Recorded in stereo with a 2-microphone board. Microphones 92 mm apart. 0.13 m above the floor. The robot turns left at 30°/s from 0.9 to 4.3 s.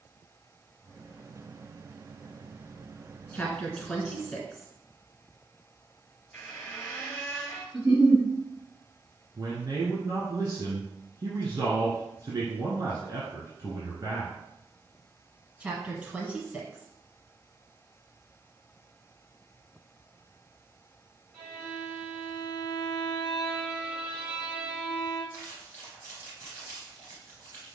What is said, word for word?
Chapter twenty-six. When they would not listen, he resolved to make one last effort to win her back. Chapter twenty-six.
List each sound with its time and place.
3.3 s a woman speaking: 20° left (ahead or behind), 1.2 m; by 4.7 s 5° left (ahead or behind), 1.2 m
6.3 s a squeak: 20° left (ahead or behind), 0.9 m
7.7 s a giggle: 10° right (ahead or behind), 2.5 m
9.4 s a man speaking: 40° right (ahead or behind), 1.7 m
15.6 s a woman speaking: 10° right (ahead or behind), 1.3 m
21.3 s a violin: 20° right (ahead or behind), 1.8 m
25.3 s crumpling: 30° right (ahead or behind), 2.0 m